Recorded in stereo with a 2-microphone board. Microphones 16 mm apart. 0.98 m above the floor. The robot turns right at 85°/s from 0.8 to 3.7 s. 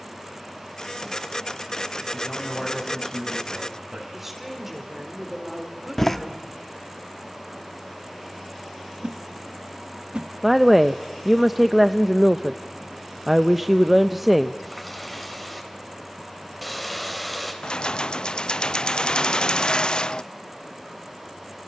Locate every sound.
2.1 s a man speaking: 135° left, 6.5 m; by 4.0 s 95° right, 6.5 m
4.1 s a woman speaking: 15° right (ahead or behind), 4 m
6.0 s a door slam: 20° left (ahead or behind), 1.0 m
9.0 s a whoosh: 65° right (ahead or behind), 0.7 m
10.4 s a woman speaking: 10° right (ahead or behind), 0.5 m
14.6 s a running tap: centre (ahead or behind), 4 m
17.6 s keys jangling: 60° left (ahead or behind), 0.5 m